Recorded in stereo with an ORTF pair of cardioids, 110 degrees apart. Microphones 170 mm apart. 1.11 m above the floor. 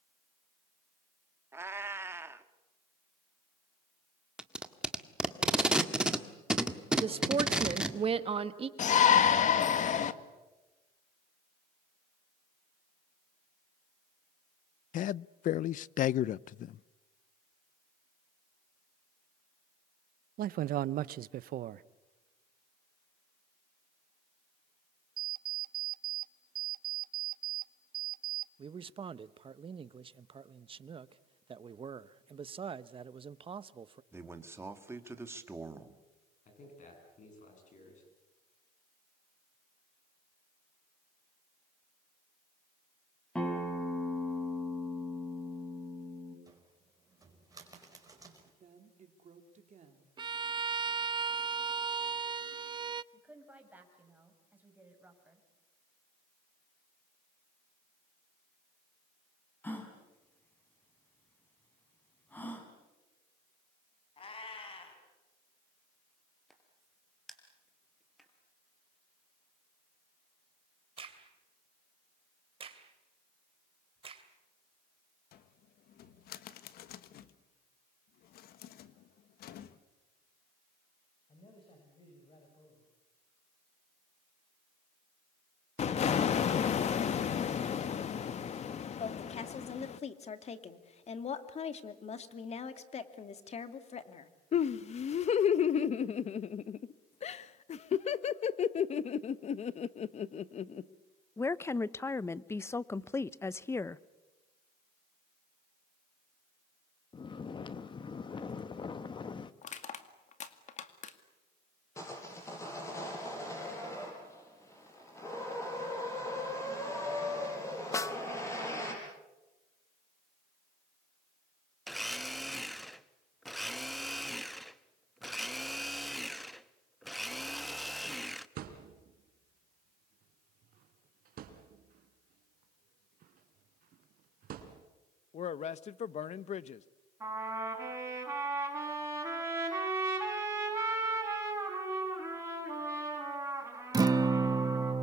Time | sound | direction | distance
1.5 | a cat meowing | 15° right | 1.2 m
4.4 | tape being pulled | 5° right | 1.7 m
7.0 | a woman speaking | 35° right | 1.8 m
8.8 | a shout | 50° left | 1.9 m
14.9 | a man speaking | 50° left | 0.5 m
20.4 | a man speaking | 60° right | 0.8 m
25.2 | an alarm clock | 65° right | 0.9 m
28.6 | a man speaking | 30° right | 0.9 m
34.1 | a man speaking | 15° right | 2.5 m
36.5 | a man speaking | 45° left | 9.5 m
43.4 | a guitar | 5° left | 5.5 m
46.5 | a cupboard door | 20° right | 5 m
48.6 | a woman speaking | 45° right | 3 m
50.2 | a violin | 25° right | 0.5 m
53.1 | a woman speaking | 10° right | 6 m
59.6 | a gasp | 10° left | 5.5 m
64.2 | a cat meowing | 35° left | 5.5 m
66.5 | a crack | straight ahead | 4 m
71.0 | a crack | 35° right | 3 m
75.3 | a cupboard door | 70° left | 1.4 m
81.3 | a man speaking | 30° left | 7 m
85.8 | an explosion | 40° left | 1.0 m
89.0 | a woman speaking | 40° left | 2.5 m
94.5 | laughter | 40° left | 1.1 m
101.4 | a woman speaking | 15° left | 0.8 m
107.1 | snoring | 30° left | 1.0 m
109.6 | crushing | 45° left | 2 m
112.0 | sawing | 15° left | 7 m
117.9 | a snare drum | 20° left | 0.6 m
121.9 | a blender | straight ahead | 0.9 m
128.6 | a thud | 65° right | 3 m
135.3 | a man speaking | 40° left | 0.8 m
137.2 | a trumpet | 15° right | 8 m
143.9 | a guitar | 20° right | 1.3 m